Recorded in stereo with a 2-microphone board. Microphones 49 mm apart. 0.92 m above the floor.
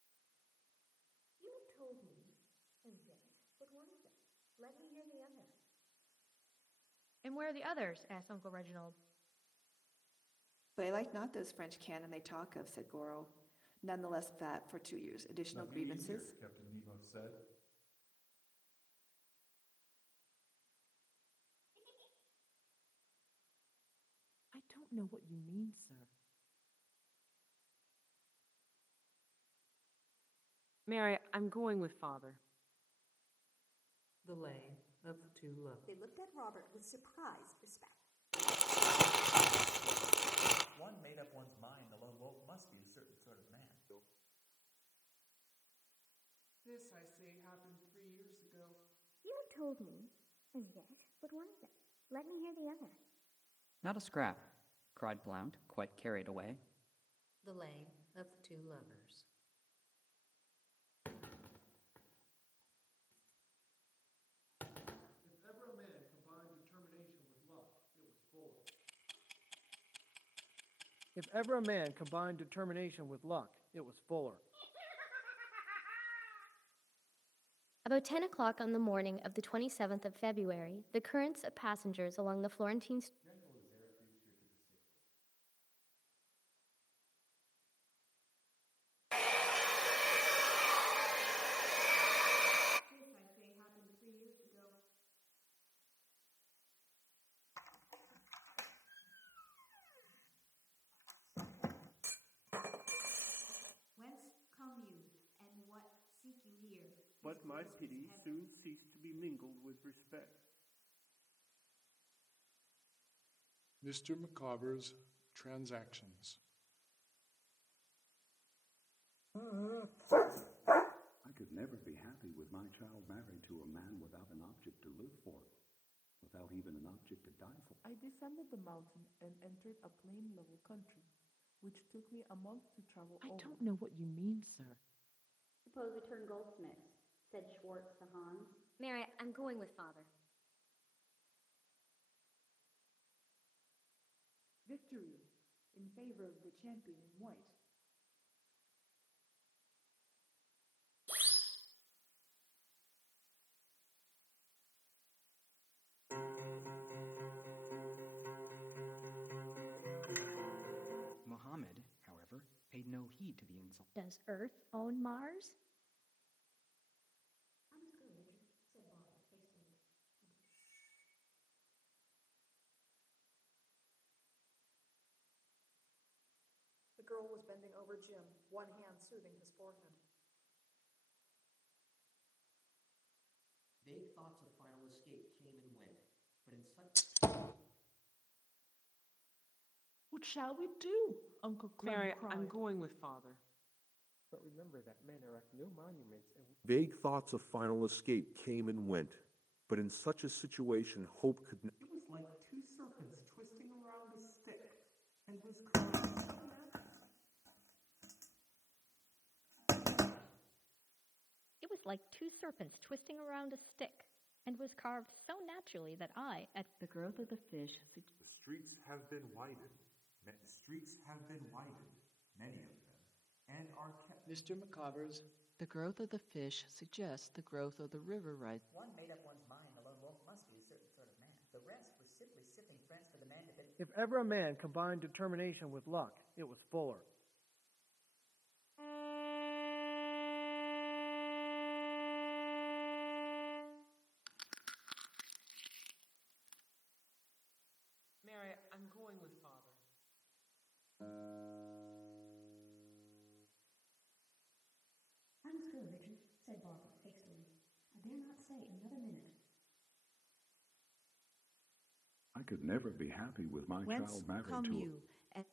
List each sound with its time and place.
1.4 s a woman speaking: 50° right (ahead or behind), 4.5 m
7.2 s a woman speaking: 20° right (ahead or behind), 1.1 m
10.8 s a woman speaking: 10° left (ahead or behind), 1.8 m
15.5 s a man speaking: 70° left (ahead or behind), 6 m
21.8 s a giggle: 50° right (ahead or behind), 6 m
24.5 s a woman speaking: 35° left (ahead or behind), 1.0 m
30.9 s a woman speaking: 30° right (ahead or behind), 0.5 m
34.2 s a woman speaking: 45° left (ahead or behind), 2.5 m
35.9 s a woman speaking: 70° left (ahead or behind), 3 m
38.3 s crumpling: 15° right (ahead or behind), 1.1 m
40.8 s a man speaking: 60° left (ahead or behind), 4.5 m
43.9 s a microwave: 65° left (ahead or behind), 1.9 m
46.6 s a woman speaking: 5° right (ahead or behind), 6.5 m
49.2 s a woman speaking: 50° right (ahead or behind), 1.5 m
53.8 s a man speaking: centre (ahead or behind), 0.9 m
57.4 s a woman speaking: 5° left (ahead or behind), 3.5 m
61.0 s a clunk: 35° left (ahead or behind), 3.5 m
65.2 s a man speaking: 10° left (ahead or behind), 10 m
68.7 s ticking: 5° right (ahead or behind), 3.5 m
71.2 s a man speaking: 40° right (ahead or behind), 0.5 m
74.5 s laughter: 40° right (ahead or behind), 3 m
77.8 s a woman speaking: 10° left (ahead or behind), 0.7 m
83.2 s a man speaking: 85° left, 5.5 m
89.1 s a hair dryer: 15° left (ahead or behind), 0.7 m
92.9 s a woman speaking: 30° left (ahead or behind), 7.5 m
97.6 s a squeak: 80° left, 0.7 m
102.0 s a clunk: 55° right (ahead or behind), 0.9 m
104.0 s a woman speaking: 5° right (ahead or behind), 9.5 m
107.2 s a man speaking: 55° right (ahead or behind), 1.8 m
113.8 s a man speaking: 5° right (ahead or behind), 1.6 m
119.3 s a dog barking: 65° left (ahead or behind), 0.7 m
121.2 s a man speaking: 45° left (ahead or behind), 2 m
127.8 s a woman speaking: 60° left (ahead or behind), 2.0 m
133.2 s a woman speaking: 30° right (ahead or behind), 0.6 m
135.7 s a woman speaking: 25° left (ahead or behind), 3.5 m
138.8 s a woman speaking: 10° left (ahead or behind), 1.5 m
144.7 s a woman speaking: centre (ahead or behind), 2.5 m
151.1 s a siren: 40° right (ahead or behind), 5.5 m
156.1 s a guitar: 50° right (ahead or behind), 2.5 m
161.2 s a man speaking: 15° left (ahead or behind), 1.2 m
163.9 s a woman speaking: 15° right (ahead or behind), 0.8 m
167.7 s a woman speaking: 80° left, 10 m
170.4 s a squeak: 60° left (ahead or behind), 8.5 m
177.0 s a woman speaking: 70° right (ahead or behind), 4 m
183.8 s a man speaking: 5° right (ahead or behind), 7.5 m
186.9 s a gunshot: 60° left (ahead or behind), 0.8 m
190.1 s a woman speaking: 20° left (ahead or behind), 1.4 m
191.8 s a woman speaking: 10° left (ahead or behind), 1.1 m
194.3 s a man speaking: 55° left (ahead or behind), 1.3 m
196.6 s a man speaking: 55° right (ahead or behind), 0.6 m
201.8 s a woman speaking: 65° right (ahead or behind), 8.5 m
205.7 s a clunk: 80° right, 1.1 m
211.6 s a woman speaking: 20° right (ahead or behind), 0.6 m
216.8 s a woman speaking: 30° right (ahead or behind), 1.0 m
218.2 s a man speaking: 50° right (ahead or behind), 3 m
220.4 s a man speaking: 60° right (ahead or behind), 6 m
224.3 s a man speaking: 20° right (ahead or behind), 2.5 m
225.6 s a woman speaking: 15° right (ahead or behind), 0.5 m
228.7 s a man speaking: 80° left, 5 m
233.8 s a man speaking: 40° right (ahead or behind), 0.6 m
238.8 s a violin: 30° left (ahead or behind), 1.8 m
244.3 s a crack: 15° left (ahead or behind), 1.0 m
248.2 s a woman speaking: 15° left (ahead or behind), 3.5 m
251.0 s a guitar: 25° right (ahead or behind), 2.5 m
255.4 s a woman speaking: 55° left (ahead or behind), 5.5 m
262.4 s a man speaking: 40° right (ahead or behind), 1.6 m
263.9 s a woman speaking: 10° right (ahead or behind), 0.8 m